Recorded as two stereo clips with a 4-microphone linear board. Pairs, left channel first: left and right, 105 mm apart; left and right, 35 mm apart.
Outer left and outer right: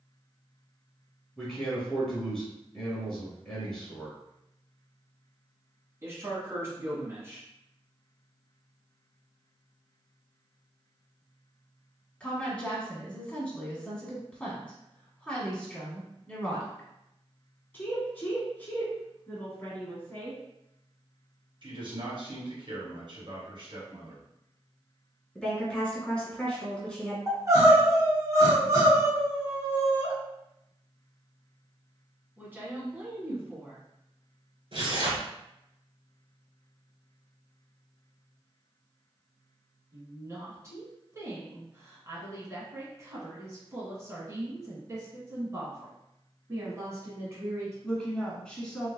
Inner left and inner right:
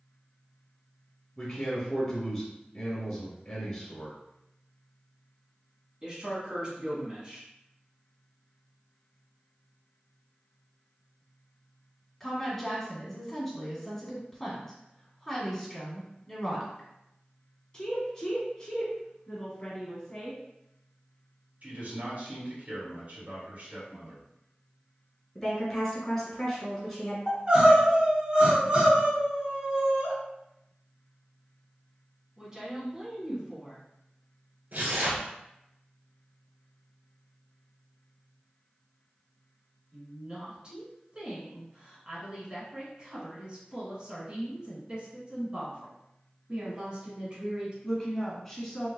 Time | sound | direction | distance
1.4 | a man speaking | 10° left (ahead or behind) | 1.3 m
6.0 | a man speaking | 25° right (ahead or behind) | 1.1 m
12.2 | a woman speaking | 15° left (ahead or behind) | 1.2 m
17.7 | a woman speaking | 20° left (ahead or behind) | 1.3 m
21.6 | a man speaking | 55° right (ahead or behind) | 2.0 m
25.4 | a woman speaking | 10° left (ahead or behind) | 1.3 m
27.3 | crying | 35° right (ahead or behind) | 1.2 m
32.4 | a woman speaking | 20° right (ahead or behind) | 1.1 m
34.7 | tearing paper | 60° right (ahead or behind) | 1.3 m
39.9 | a woman speaking | 30° right (ahead or behind) | 1.9 m
46.5 | a woman speaking | 30° right (ahead or behind) | 1.3 m
47.8 | a woman speaking | 10° left (ahead or behind) | 1.3 m